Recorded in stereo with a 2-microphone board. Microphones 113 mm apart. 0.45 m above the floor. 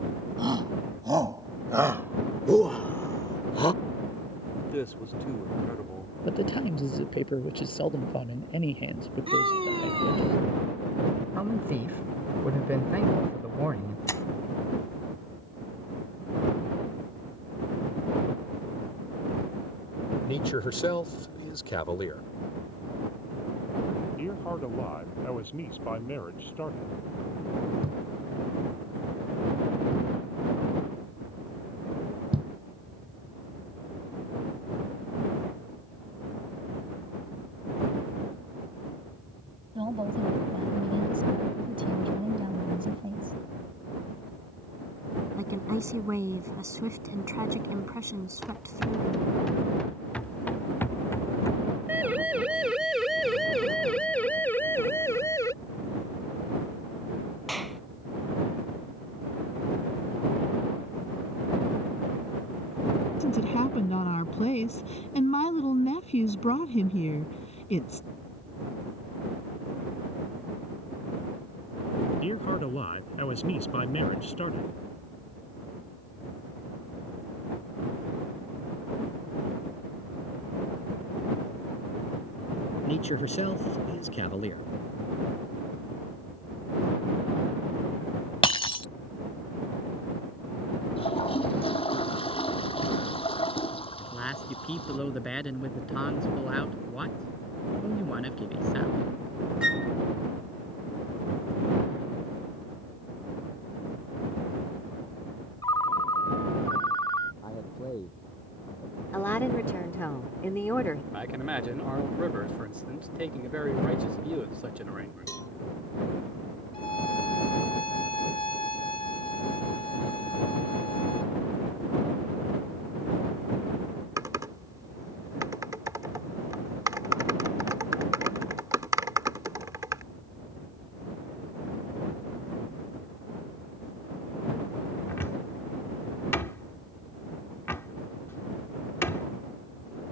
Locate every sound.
0.4 s a shout: 40° right (ahead or behind); by 3.7 s 55° left (ahead or behind)
4.6 s a man speaking: 20° left (ahead or behind)
6.2 s a man speaking: 50° left (ahead or behind)
9.3 s a scream: 50° right (ahead or behind)
11.3 s a man speaking: 20° right (ahead or behind)
14.1 s tearing paper: 25° left (ahead or behind)
20.3 s a man speaking: 50° left (ahead or behind)
24.2 s a man speaking: 15° left (ahead or behind)
27.8 s a thud: 50° right (ahead or behind)
39.8 s a woman speaking: 50° right (ahead or behind)
45.4 s a woman speaking: 25° right (ahead or behind)
48.4 s running footsteps: centre (ahead or behind); by 51.7 s 35° left (ahead or behind)
51.9 s a siren: 20° right (ahead or behind); by 55.5 s 30° left (ahead or behind)
57.5 s a clap: centre (ahead or behind)
63.2 s a woman speaking: 75° left (ahead or behind)
72.2 s a man speaking: 70° left (ahead or behind)
82.9 s a man speaking: 80° left
88.4 s breaking glass: 50° left (ahead or behind)
91.0 s a toilet flushing: 55° left (ahead or behind)
94.0 s a man speaking: 5° left (ahead or behind)
99.6 s a flute: 10° right (ahead or behind)
105.6 s a ringtone: 35° left (ahead or behind)
107.4 s a man speaking: 40° left (ahead or behind)
109.1 s a woman speaking: 20° left (ahead or behind)
111.1 s a man speaking: 10° right (ahead or behind)
115.3 s a cowbell: 30° left (ahead or behind)
116.7 s a violin: 55° left (ahead or behind)
124.2 s typing on a keyboard: 30° right (ahead or behind)
135.1 s a cupboard door: 20° left (ahead or behind)